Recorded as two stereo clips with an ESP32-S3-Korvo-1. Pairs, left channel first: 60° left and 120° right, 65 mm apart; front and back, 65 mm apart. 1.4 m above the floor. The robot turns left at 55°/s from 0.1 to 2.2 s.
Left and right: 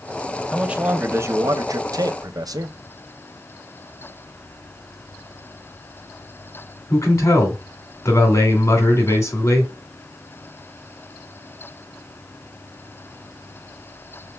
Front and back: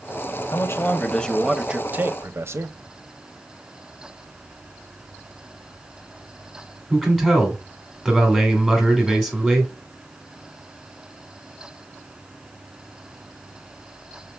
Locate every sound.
0.5 s a man speaking: 40° right, 0.7 m; by 2.8 s 130° right, 0.7 m
6.9 s a man speaking: 85° left, 2.5 m